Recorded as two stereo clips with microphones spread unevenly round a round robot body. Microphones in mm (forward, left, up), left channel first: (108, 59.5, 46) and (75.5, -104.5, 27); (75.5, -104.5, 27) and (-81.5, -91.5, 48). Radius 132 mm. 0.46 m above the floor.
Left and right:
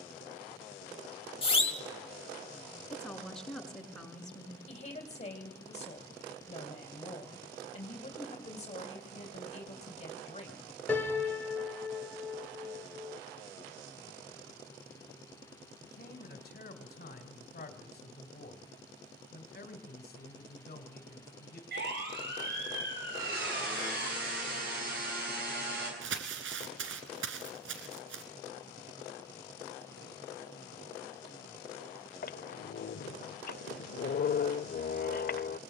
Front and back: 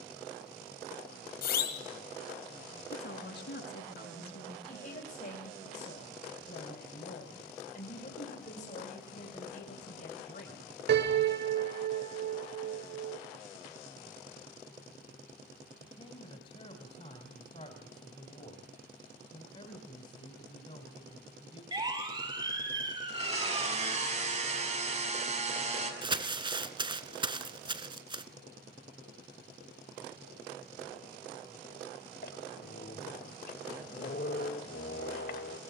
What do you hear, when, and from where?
1.4 s a siren: 20° left, 2 m
2.9 s a woman speaking: 10° right, 6 m
4.7 s a woman speaking: 30° left, 3 m
10.9 s a piano: 165° left, 1.3 m
15.8 s a man speaking: 50° left, 2 m
21.7 s a siren: 120° right, 5 m; by 24.1 s 125° right, 7.5 m
23.1 s a blender: 140° right, 5.5 m
26.0 s crumpling: 125° right, 1.6 m
32.2 s a squeak: 40° left, 0.5 m